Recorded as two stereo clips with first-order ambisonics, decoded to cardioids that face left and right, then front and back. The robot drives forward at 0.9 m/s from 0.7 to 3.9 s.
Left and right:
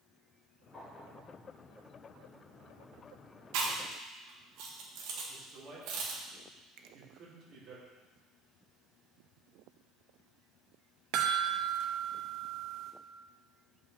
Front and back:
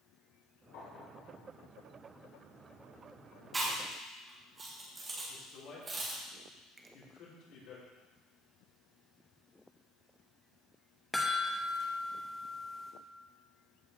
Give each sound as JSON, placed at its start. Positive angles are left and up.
{"t": 0.7, "sound": "tapping", "azimuth_deg": 10, "distance_m": 3.5}
{"t": 3.5, "sound": "chewing", "azimuth_deg": -105, "distance_m": 1.8}
{"t": 5.3, "sound": "a man speaking", "azimuth_deg": -35, "distance_m": 3.0}
{"t": 6.8, "sound": "a finger snap", "azimuth_deg": -110, "distance_m": 0.7}
{"t": 11.1, "sound": "a chime", "azimuth_deg": -90, "distance_m": 0.8}